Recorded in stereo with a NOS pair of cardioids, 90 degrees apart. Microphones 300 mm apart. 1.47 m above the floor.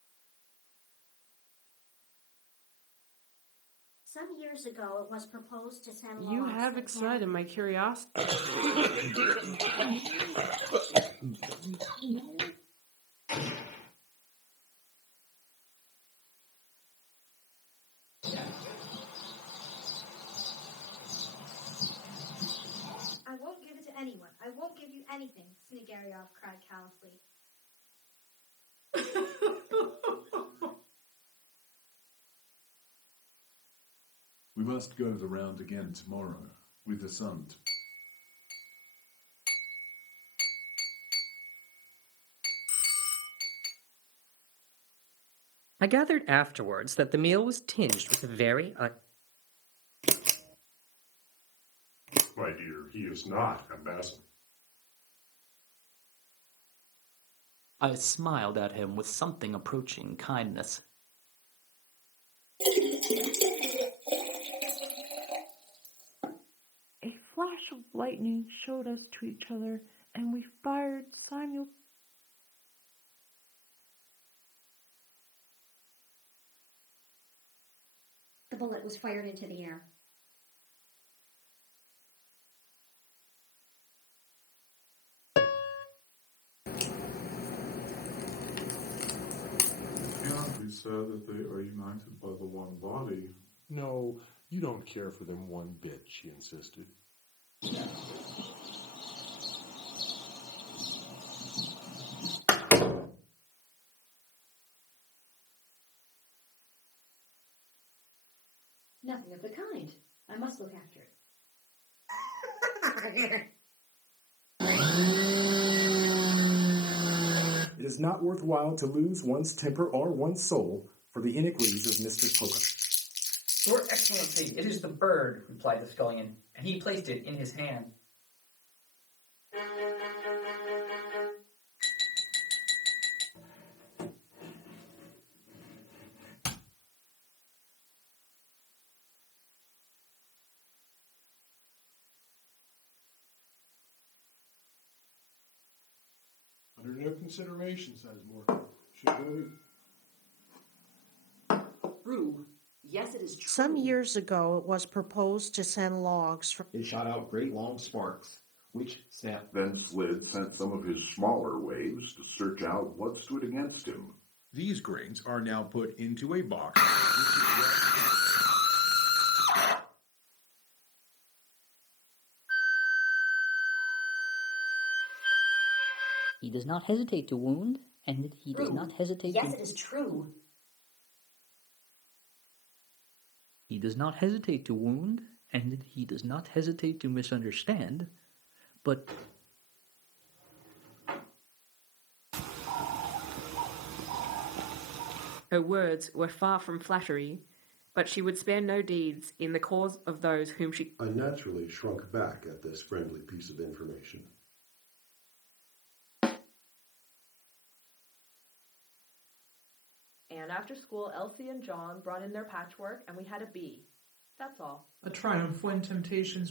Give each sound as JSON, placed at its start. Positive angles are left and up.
{"t": 4.1, "sound": "a woman speaking", "azimuth_deg": 35, "distance_m": 5.0}
{"t": 6.2, "sound": "a woman speaking", "azimuth_deg": -55, "distance_m": 1.0}
{"t": 8.2, "sound": "a cough", "azimuth_deg": -20, "distance_m": 0.8}
{"t": 13.3, "sound": "an explosion", "azimuth_deg": 25, "distance_m": 3.5}
{"t": 18.2, "sound": "a bird", "azimuth_deg": 60, "distance_m": 6.0}
{"t": 23.2, "sound": "a woman speaking", "azimuth_deg": 55, "distance_m": 5.0}
{"t": 28.9, "sound": "a giggle", "azimuth_deg": -40, "distance_m": 1.8}
{"t": 34.6, "sound": "a man speaking", "azimuth_deg": 50, "distance_m": 2.5}
{"t": 37.7, "sound": "a clink", "azimuth_deg": 50, "distance_m": 5.5}
{"t": 42.7, "sound": "a bell", "azimuth_deg": 65, "distance_m": 3.0}
{"t": 45.8, "sound": "a man speaking", "azimuth_deg": -45, "distance_m": 0.5}
{"t": 47.9, "sound": "a camera shutter", "azimuth_deg": -25, "distance_m": 0.7}
{"t": 52.4, "sound": "a man speaking", "azimuth_deg": 50, "distance_m": 5.5}
{"t": 57.8, "sound": "a man speaking", "azimuth_deg": -65, "distance_m": 0.9}
{"t": 62.6, "sound": "a splash", "azimuth_deg": -15, "distance_m": 2.5}
{"t": 67.0, "sound": "a woman speaking", "azimuth_deg": -5, "distance_m": 1.0}
{"t": 78.5, "sound": "a woman speaking", "azimuth_deg": -30, "distance_m": 2.0}
{"t": 85.4, "sound": "a piano", "azimuth_deg": 50, "distance_m": 0.8}
{"t": 86.7, "sound": "a crack", "azimuth_deg": 30, "distance_m": 1.4}
{"t": 90.0, "sound": "a man speaking", "azimuth_deg": 45, "distance_m": 6.0}
{"t": 93.7, "sound": "a man speaking", "azimuth_deg": 20, "distance_m": 1.6}
{"t": 97.6, "sound": "a bird", "azimuth_deg": 25, "distance_m": 6.5}
{"t": 102.5, "sound": "a door slam", "azimuth_deg": 5, "distance_m": 3.0}
{"t": 109.0, "sound": "a woman speaking", "azimuth_deg": 20, "distance_m": 3.5}
{"t": 112.1, "sound": "laughter", "azimuth_deg": -10, "distance_m": 1.9}
{"t": 114.6, "sound": "a blender", "azimuth_deg": -15, "distance_m": 1.2}
{"t": 117.8, "sound": "a man speaking", "azimuth_deg": -10, "distance_m": 1.8}
{"t": 121.6, "sound": "crumpling", "azimuth_deg": 35, "distance_m": 3.0}
{"t": 123.7, "sound": "a man speaking", "azimuth_deg": 40, "distance_m": 5.5}
{"t": 129.5, "sound": "a violin", "azimuth_deg": 30, "distance_m": 6.5}
{"t": 131.8, "sound": "tapping", "azimuth_deg": 60, "distance_m": 4.5}
{"t": 133.3, "sound": "cutlery clinking", "azimuth_deg": 55, "distance_m": 3.5}
{"t": 136.4, "sound": "hammering", "azimuth_deg": 30, "distance_m": 4.5}
{"t": 146.8, "sound": "a man speaking", "azimuth_deg": 65, "distance_m": 2.5}
{"t": 148.5, "sound": "dishes clattering", "azimuth_deg": 65, "distance_m": 1.3}
{"t": 152.1, "sound": "a woman speaking", "azimuth_deg": -65, "distance_m": 3.0}
{"t": 153.5, "sound": "a woman speaking", "azimuth_deg": -35, "distance_m": 0.6}
{"t": 156.7, "sound": "a man speaking", "azimuth_deg": 20, "distance_m": 2.5}
{"t": 159.5, "sound": "a man speaking", "azimuth_deg": 5, "distance_m": 3.5}
{"t": 164.5, "sound": "a man speaking", "azimuth_deg": 40, "distance_m": 1.4}
{"t": 166.8, "sound": "a scream", "azimuth_deg": 35, "distance_m": 1.8}
{"t": 172.5, "sound": "a flute", "azimuth_deg": 5, "distance_m": 0.7}
{"t": 176.4, "sound": "a man speaking", "azimuth_deg": 15, "distance_m": 0.6}
{"t": 178.5, "sound": "a woman speaking", "azimuth_deg": 30, "distance_m": 6.5}
{"t": 183.7, "sound": "a man speaking", "azimuth_deg": -50, "distance_m": 0.6}
{"t": 189.1, "sound": "a drawer", "azimuth_deg": -55, "distance_m": 2.5}
{"t": 192.3, "sound": "a bird", "azimuth_deg": -60, "distance_m": 0.8}
{"t": 195.5, "sound": "a woman speaking", "azimuth_deg": -45, "distance_m": 0.7}
{"t": 201.0, "sound": "a man speaking", "azimuth_deg": -50, "distance_m": 3.0}
{"t": 206.2, "sound": "a snare drum", "azimuth_deg": 5, "distance_m": 0.7}
{"t": 210.3, "sound": "a woman speaking", "azimuth_deg": 5, "distance_m": 2.5}
{"t": 215.0, "sound": "a woman speaking", "azimuth_deg": -50, "distance_m": 3.0}